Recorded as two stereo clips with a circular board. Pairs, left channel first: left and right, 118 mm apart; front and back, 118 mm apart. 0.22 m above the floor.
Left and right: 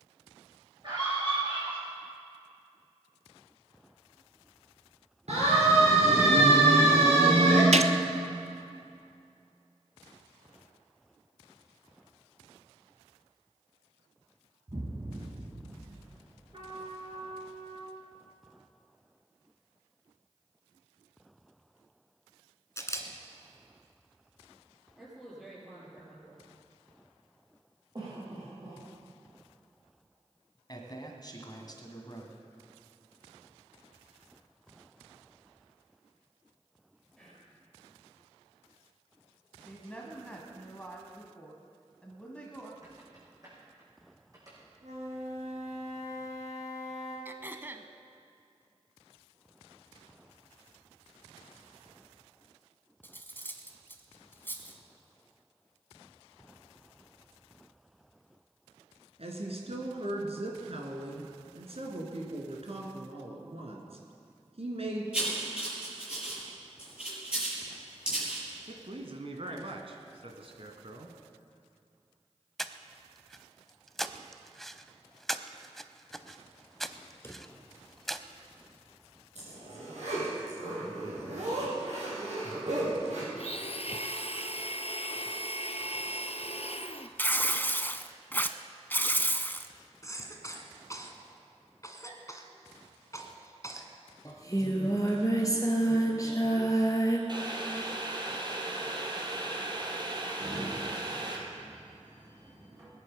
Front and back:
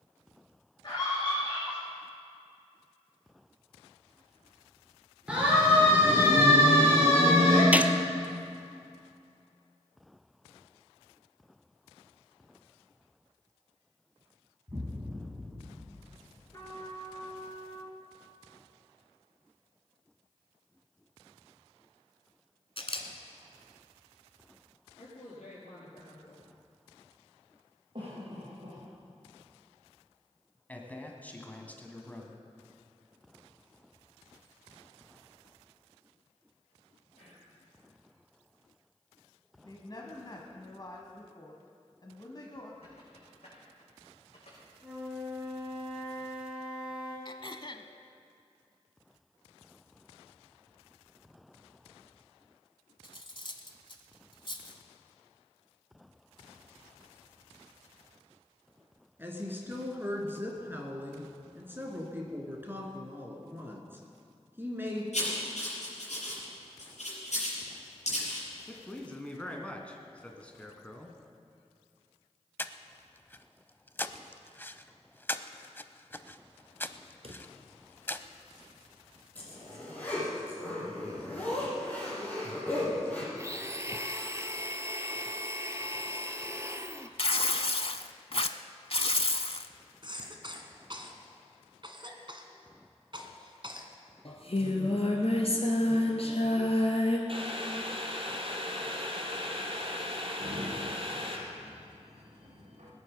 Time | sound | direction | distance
0.8 | a scream | 45° right | 3 m
5.3 | a siren | 100° right | 5.5 m
7.7 | a gunshot | 105° right | 0.7 m
14.7 | an explosion | 120° right | 2 m
16.5 | a trumpet | 55° right | 2.5 m
22.8 | a camera shutter | 30° left | 1.4 m
25.0 | a man speaking | straight ahead | 5 m
27.9 | a cough | 140° right | 6.5 m
30.7 | a man speaking | 70° left | 1.9 m
37.2 | whispering | 5° left | 5 m
39.6 | a woman speaking | 15° left | 1.5 m
42.8 | a squeak | 30° right | 7 m
44.8 | a flute | 100° right | 5 m
47.2 | throat clearing | 25° right | 0.8 m
53.0 | cutlery clinking | 20° left | 1.1 m
59.2 | a woman speaking | 110° right | 2.5 m
65.1 | writing | 10° right | 6 m
68.7 | a man speaking | 75° right | 1.8 m
72.6 | breathing | 10° left | 0.5 m
77.2 | a drawer | 155° left | 1.4 m
79.3 | a zipper | 80° right | 6 m
83.3 | a blender | 115° left | 0.7 m
87.2 | tearing paper | 20° left | 0.6 m
90.0 | a cough | 145° left | 1.8 m
94.2 | singing | 30° left | 2 m
97.3 | boiling | 140° right | 2 m
100.4 | a sliding door | 155° right | 5 m